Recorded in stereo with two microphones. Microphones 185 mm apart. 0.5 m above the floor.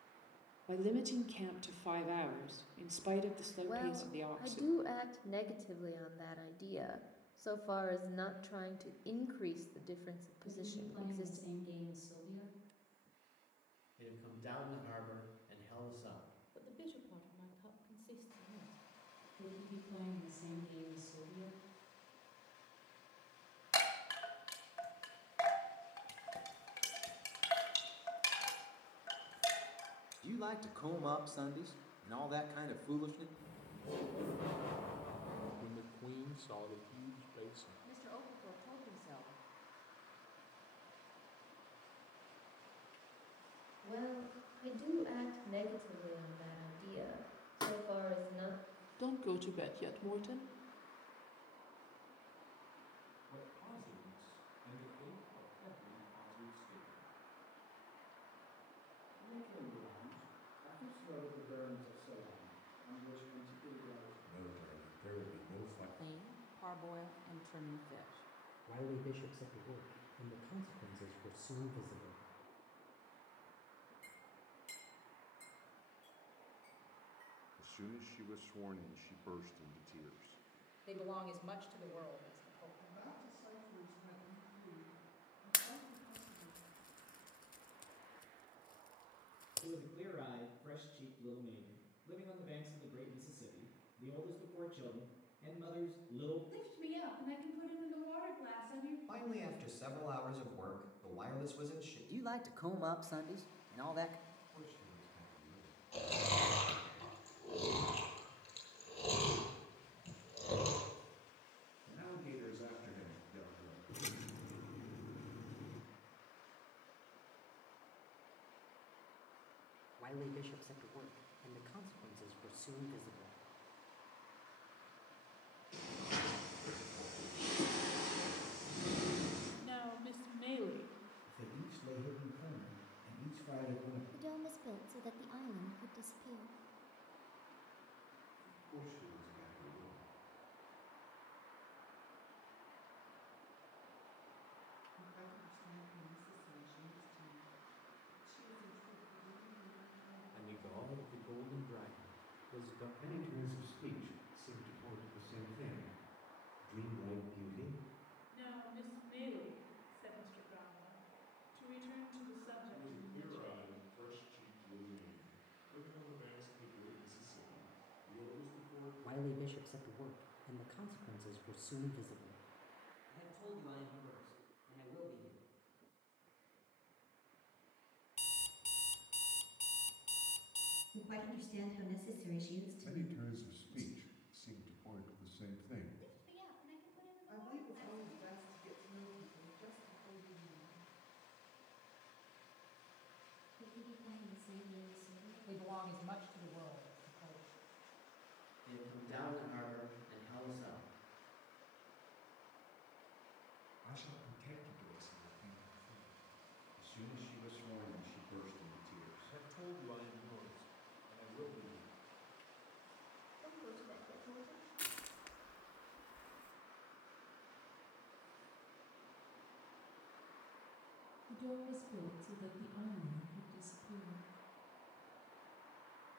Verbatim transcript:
By limiting camp to five hours, in spite of the slow well, pace of the oxygen... I do act negatively on that idea, so far as not trying to increase the difference of position existing. The same game as Sylvia? It had come down the harbour and held us up. But the bitter part of my cup consists in it. Would he be playing the same game as Sylvia? Do you like to comb up Sundays and all that kind of foolishness? When the Queen saw the huge basin. Mister Oglethorpe told him so. Well, I do act negatively on that idea, so far as not... Don't go to bed yet, Morton. What positiveness indicate a heavily positive statement? Making grounds, I first wrote the burns of Ceylon, on which particularly wrote... No, there will be no fight. Plain, parboil, and trim fish. Wily Bishop set to work, and the consequences were soon visible. As soon as she was sworn in, she burst into tears. They belong as much to the world as the Pope. About to cipher is not included. It was a clear-eyed, fresh-cheeked little maiden, living on the banks of the great Mississippi, the oldest of four children, and mother's little... Lift me up, and I can put it in the water glass of your... Finally, after several hours of work, the wireless was in shape. Do you like to comb up Sundays and all that? Of course you do. Wily Bishop set to work, and the consequences were soon visible. Now, Mister Maley. They each lay hidden firmly, and each fired at one. The dome was built so that the island could disappear. Of course she was against the rule. The brother was trying to miss the situation this time. She was and the gall of the golden dragon was got many turns of speech seemed to point to the same thing. Dreamlike beauty. Now, Miss Maley, said Mister Brownlow, to return to the subject. With a clear-eyed, fresh-cheeked little maiden, living on the banks of the great Mississippi, the oldest before... Wily Bishop set to work, and the consequences were soon visible. I have told you I am yours, and I will be. I quite understand how necessary she is to me. Many turns of speech seem to point to the same thing. Lift me up, and I can put it in the I believe it's always best to get to know people just before you meet them. Could we be playing the same game as Sylvia? We belong as much to the world as the Pope. They had come down the harbor and held us up. I shall protect you, Joyce, and I thank you for it. As soon as she was sworn in, she burst into tears. I have told you I am yours. I will be. Don't go to bed yet, Morton. The door was built so that the island could disappear.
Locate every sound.
0.7 s a woman speaking: 40° right (ahead or behind), 0.8 m
3.6 s a woman speaking: 20° left (ahead or behind), 0.7 m
10.4 s a woman speaking: 20° left (ahead or behind), 5 m
14.0 s a man speaking: 50° left (ahead or behind), 3 m
16.6 s a woman speaking: 30° left (ahead or behind), 1.7 m
19.4 s a woman speaking: 40° left (ahead or behind), 7 m
23.7 s a chime: 15° left (ahead or behind), 1.4 m
30.2 s a man speaking: 20° right (ahead or behind), 0.9 m
33.4 s laughter: 45° left (ahead or behind), 2 m
35.6 s a man speaking: 30° left (ahead or behind), 0.8 m
37.8 s a woman speaking: 15° left (ahead or behind), 1.0 m
43.8 s a woman speaking: 30° right (ahead or behind), 1.6 m
47.6 s a pop: 20° left (ahead or behind), 0.6 m
49.0 s a woman speaking: 35° left (ahead or behind), 0.7 m
53.3 s a man speaking: 25° left (ahead or behind), 4 m
59.2 s a man speaking: 30° left (ahead or behind), 6.5 m
64.3 s a man speaking: 60° left (ahead or behind), 2.5 m
66.0 s a woman speaking: 20° left (ahead or behind), 0.8 m
68.7 s a man speaking: 40° left (ahead or behind), 1.0 m
74.0 s a clink: 40° left (ahead or behind), 5 m
77.6 s a man speaking: 15° right (ahead or behind), 0.7 m
80.9 s a woman speaking: centre (ahead or behind), 1.7 m
82.8 s a woman speaking: 70° left (ahead or behind), 3.5 m
85.5 s a pop: 50° left (ahead or behind), 0.6 m
89.6 s a man speaking: 10° right (ahead or behind), 5 m
96.5 s a woman speaking: 65° left (ahead or behind), 3 m
99.1 s a man speaking: centre (ahead or behind), 2.5 m
102.1 s a man speaking: 20° right (ahead or behind), 0.7 m
104.3 s a man speaking: 5° right (ahead or behind), 3 m
105.9 s chewing: 35° left (ahead or behind), 3 m
111.9 s a man speaking: 65° left (ahead or behind), 3 m
113.9 s a splash: 40° left (ahead or behind), 0.7 m
120.0 s a man speaking: 5° left (ahead or behind), 1.0 m
125.7 s breathing: 45° left (ahead or behind), 5.5 m
129.6 s a woman speaking: 25° left (ahead or behind), 1.0 m
131.3 s a man speaking: 65° left (ahead or behind), 1.9 m
134.1 s a woman speaking: 20° right (ahead or behind), 0.7 m
138.4 s a man speaking: 60° left (ahead or behind), 5.5 m
145.0 s a woman speaking: 75° left (ahead or behind), 3.5 m
150.3 s a man speaking: 25° left (ahead or behind), 1.7 m
153.0 s a man speaking: 40° left (ahead or behind), 7 m
158.3 s a woman speaking: 60° left (ahead or behind), 5.5 m
162.7 s a man speaking: 25° left (ahead or behind), 6.5 m
169.0 s a man speaking: 25° left (ahead or behind), 0.9 m
173.1 s a man speaking: 5° left (ahead or behind), 4.5 m
178.2 s an alarm clock: 35° left (ahead or behind), 0.6 m
180.9 s a woman speaking: 55° left (ahead or behind), 5.5 m
182.8 s a man speaking: 25° left (ahead or behind), 2.5 m
186.0 s a woman speaking: 40° left (ahead or behind), 3 m
187.3 s a woman speaking: 60° left (ahead or behind), 3 m
193.6 s a woman speaking: 35° left (ahead or behind), 5.5 m
195.5 s a woman speaking: 15° right (ahead or behind), 2.5 m
198.7 s a man speaking: 75° left (ahead or behind), 4.5 m
203.8 s a man speaking: 45° left (ahead or behind), 4.5 m
206.8 s a man speaking: 80° left, 3.5 m
209.2 s a man speaking: 25° left (ahead or behind), 2.5 m
213.4 s a woman speaking: 5° left (ahead or behind), 2.0 m
214.8 s crushing: 10° left (ahead or behind), 0.8 m
221.3 s a woman speaking: 25° right (ahead or behind), 2.5 m